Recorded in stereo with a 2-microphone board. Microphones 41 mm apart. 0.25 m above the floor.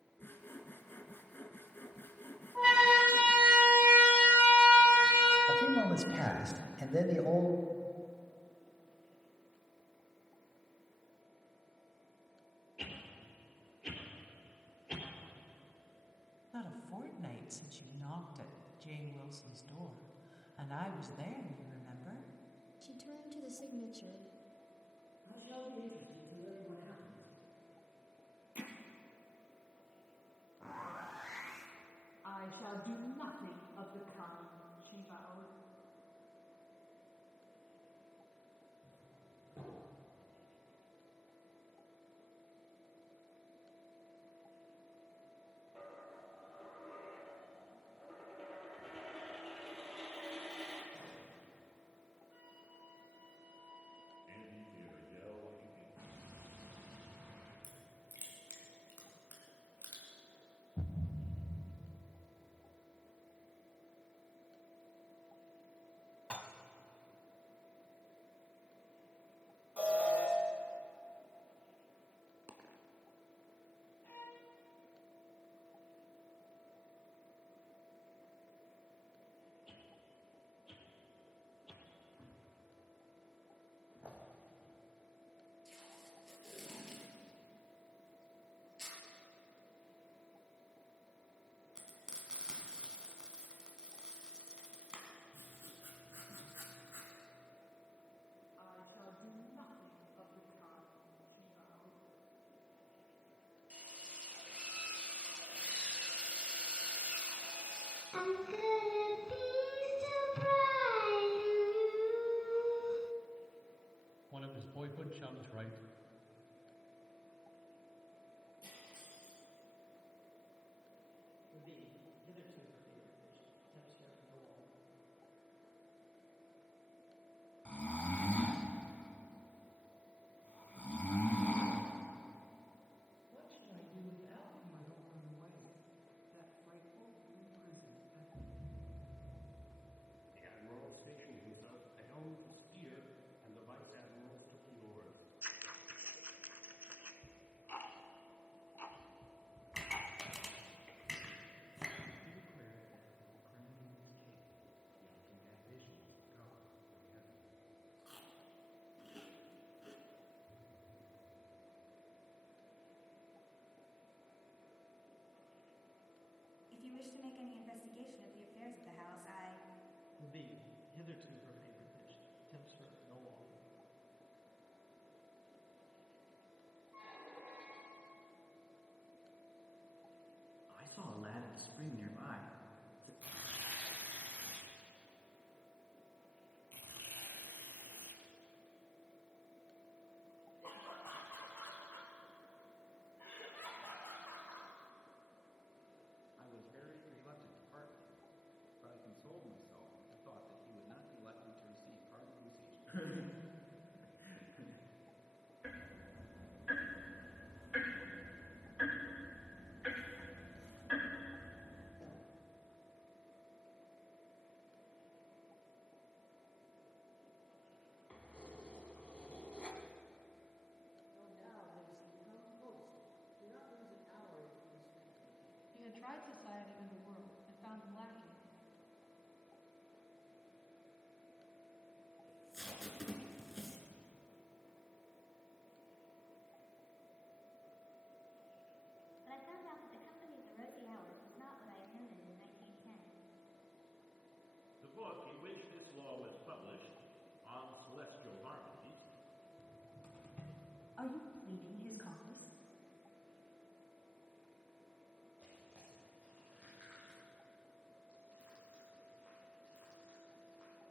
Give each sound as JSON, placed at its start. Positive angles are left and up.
{"t": 0.2, "sound": "sawing", "side_deg": 60, "distance_m": 1.3}
{"t": 2.5, "sound": "a siren", "side_deg": -20, "distance_m": 2.5}
{"t": 5.5, "sound": "a man speaking", "side_deg": -10, "distance_m": 1.6}
{"t": 12.8, "sound": "a whoosh", "side_deg": 20, "distance_m": 3.5}
{"t": 16.5, "sound": "a woman speaking", "side_deg": -10, "distance_m": 1.4}
{"t": 22.8, "sound": "a woman speaking", "side_deg": 15, "distance_m": 1.0}
{"t": 25.2, "sound": "a man speaking", "side_deg": -70, "distance_m": 3.5}
{"t": 28.6, "sound": "hammering", "side_deg": -35, "distance_m": 2.0}
{"t": 30.6, "sound": "a zipper", "side_deg": 0, "distance_m": 2.5}
{"t": 32.2, "sound": "a woman speaking", "side_deg": 35, "distance_m": 1.7}
{"t": 38.8, "sound": "a doorbell", "side_deg": -55, "distance_m": 5.0}
{"t": 45.8, "sound": "a dropped coin", "side_deg": 5, "distance_m": 2.5}
{"t": 50.9, "sound": "a gunshot", "side_deg": -20, "distance_m": 4.0}
{"t": 52.3, "sound": "a flute", "side_deg": -45, "distance_m": 3.0}
{"t": 54.3, "sound": "a man speaking", "side_deg": -70, "distance_m": 4.0}
{"t": 56.0, "sound": "an explosion", "side_deg": -65, "distance_m": 6.0}
{"t": 57.6, "sound": "crushing", "side_deg": -55, "distance_m": 2.5}
{"t": 60.8, "sound": "a thud", "side_deg": 25, "distance_m": 0.6}
{"t": 66.3, "sound": "dishes clattering", "side_deg": 30, "distance_m": 1.2}
{"t": 69.8, "sound": "an alarm", "side_deg": -35, "distance_m": 3.0}
{"t": 72.5, "sound": "a dropped coin", "side_deg": -60, "distance_m": 1.2}
{"t": 74.0, "sound": "a violin", "side_deg": 45, "distance_m": 1.2}
{"t": 79.7, "sound": "a whoosh", "side_deg": -15, "distance_m": 2.5}
{"t": 82.2, "sound": "a thud", "side_deg": -45, "distance_m": 4.5}
{"t": 85.7, "sound": "tape being pulled", "side_deg": -15, "distance_m": 3.5}
{"t": 91.8, "sound": "frying", "side_deg": -20, "distance_m": 3.0}
{"t": 95.3, "sound": "writing", "side_deg": -60, "distance_m": 4.0}
{"t": 98.6, "sound": "a woman speaking", "side_deg": 60, "distance_m": 2.5}
{"t": 103.7, "sound": "a drill", "side_deg": -25, "distance_m": 2.5}
{"t": 108.1, "sound": "singing", "side_deg": 0, "distance_m": 0.7}
{"t": 114.3, "sound": "a man speaking", "side_deg": -25, "distance_m": 1.3}
{"t": 118.6, "sound": "cutlery clinking", "side_deg": -50, "distance_m": 4.5}
{"t": 121.5, "sound": "a man speaking", "side_deg": -45, "distance_m": 5.0}
{"t": 127.7, "sound": "snoring", "side_deg": 30, "distance_m": 2.0}
{"t": 133.3, "sound": "a woman speaking", "side_deg": 30, "distance_m": 4.0}
{"t": 134.7, "sound": "a woman speaking", "side_deg": -50, "distance_m": 2.5}
{"t": 138.3, "sound": "a thud", "side_deg": -60, "distance_m": 4.5}
{"t": 140.3, "sound": "a man speaking", "side_deg": 40, "distance_m": 2.0}
{"t": 145.4, "sound": "scissors", "side_deg": -55, "distance_m": 0.8}
{"t": 147.2, "sound": "ticking", "side_deg": 50, "distance_m": 1.3}
{"t": 149.7, "sound": "a pop", "side_deg": -10, "distance_m": 2.0}
{"t": 152.2, "sound": "a man speaking", "side_deg": 30, "distance_m": 3.0}
{"t": 158.0, "sound": "chewing", "side_deg": 0, "distance_m": 2.5}
{"t": 160.5, "sound": "a phone buzzing", "side_deg": 60, "distance_m": 2.5}
{"t": 166.7, "sound": "a woman speaking", "side_deg": -5, "distance_m": 2.5}
{"t": 170.2, "sound": "a man speaking", "side_deg": 30, "distance_m": 1.8}
{"t": 176.9, "sound": "a squeak", "side_deg": -30, "distance_m": 2.0}
{"t": 180.7, "sound": "a man speaking", "side_deg": -30, "distance_m": 2.5}
{"t": 183.2, "sound": "tearing paper", "side_deg": -35, "distance_m": 2.5}
{"t": 186.7, "sound": "tearing paper", "side_deg": 55, "distance_m": 1.3}
{"t": 190.6, "sound": "laughter", "side_deg": 50, "distance_m": 2.0}
{"t": 196.4, "sound": "a man speaking", "side_deg": 25, "distance_m": 2.0}
{"t": 202.9, "sound": "laughter", "side_deg": 55, "distance_m": 3.0}
{"t": 205.6, "sound": "ticking", "side_deg": -20, "distance_m": 4.0}
{"t": 212.0, "sound": "knocking", "side_deg": -10, "distance_m": 5.5}
{"t": 218.1, "sound": "keys jangling", "side_deg": 30, "distance_m": 1.3}
{"t": 221.1, "sound": "a man speaking", "side_deg": -15, "distance_m": 4.0}
{"t": 225.7, "sound": "a woman speaking", "side_deg": 25, "distance_m": 2.0}
{"t": 232.3, "sound": "tape being pulled", "side_deg": 5, "distance_m": 2.5}
{"t": 239.3, "sound": "a woman speaking", "side_deg": 35, "distance_m": 2.5}
{"t": 244.8, "sound": "a man speaking", "side_deg": -45, "distance_m": 2.5}
{"t": 249.6, "sound": "a cupboard door", "side_deg": 30, "distance_m": 2.5}
{"t": 251.0, "sound": "a woman speaking", "side_deg": 35, "distance_m": 1.6}
{"t": 255.4, "sound": "tearing paper", "side_deg": -35, "distance_m": 6.0}